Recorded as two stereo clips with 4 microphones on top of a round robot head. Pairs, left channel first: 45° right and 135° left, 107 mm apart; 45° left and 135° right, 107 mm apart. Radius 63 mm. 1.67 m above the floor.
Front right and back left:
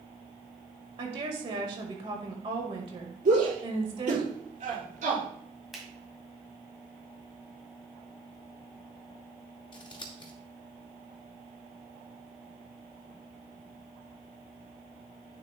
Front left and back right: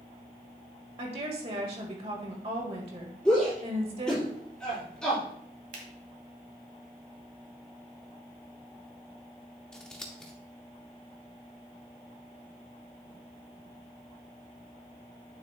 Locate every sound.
1.0 s a woman speaking: 175° right, 1.6 m
3.2 s a shout: 130° left, 4.5 m
5.7 s a finger snap: 135° right, 2 m
9.7 s scissors: 35° right, 0.8 m